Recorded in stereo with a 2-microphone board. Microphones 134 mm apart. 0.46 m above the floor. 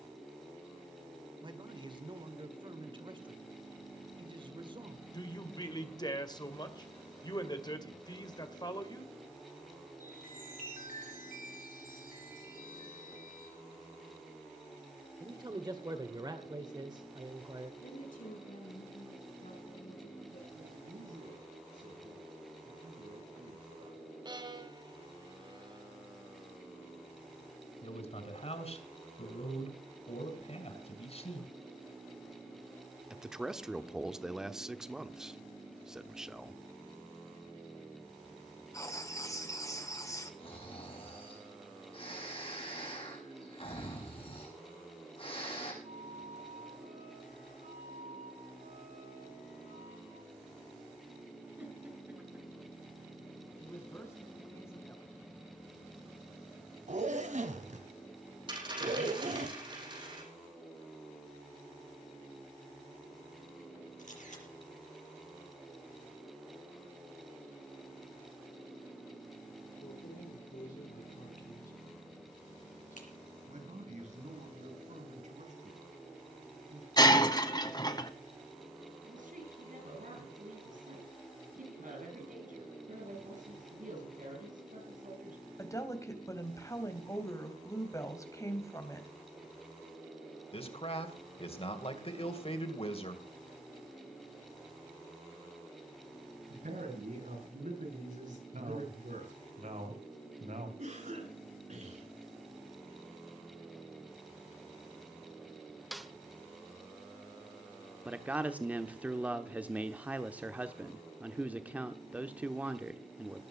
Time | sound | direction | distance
1.4 | a man speaking | 35° right (ahead or behind) | 2.0 m
5.1 | a man speaking | 30° left (ahead or behind) | 2 m
10.0 | a chime | 85° left | 6.5 m
15.2 | a man speaking | 30° right (ahead or behind) | 1.6 m
17.8 | a woman speaking | 80° left | 6.5 m
20.5 | a man speaking | 60° right (ahead or behind) | 6.5 m
24.2 | a violin | 35° right (ahead or behind) | 1.5 m
27.8 | a man speaking | 50° left (ahead or behind) | 3.5 m
33.1 | a man speaking | 5° right (ahead or behind) | 0.9 m
38.7 | writing | 25° left (ahead or behind) | 1.8 m
40.4 | snoring | 45° left (ahead or behind) | 7 m
45.8 | a flute | 85° right | 8 m
51.6 | a giggle | 15° right (ahead or behind) | 5 m
53.6 | a man speaking | 20° left (ahead or behind) | 5.5 m
56.9 | a zipper | 65° right (ahead or behind) | 1.6 m
58.5 | a dropped coin | 35° right (ahead or behind) | 6.5 m
64.0 | a camera shutter | 65° left (ahead or behind) | 5.5 m
69.8 | keys jangling | 65° left (ahead or behind) | 5.5 m
73.5 | a man speaking | 60° right (ahead or behind) | 4 m
77.0 | breaking glass | 30° left (ahead or behind) | 1.4 m
79.0 | a woman speaking | 80° right | 9 m
85.6 | a woman speaking | 25° left (ahead or behind) | 2.5 m
90.5 | a man speaking | 45° left (ahead or behind) | 2.5 m
96.5 | a man speaking | 75° right (ahead or behind) | 7 m
98.5 | a man speaking | 70° right (ahead or behind) | 4 m
100.8 | a cough | 65° right (ahead or behind) | 7.5 m
105.9 | a snare drum | centre (ahead or behind) | 1.2 m
108.0 | a man speaking | 10° right (ahead or behind) | 0.9 m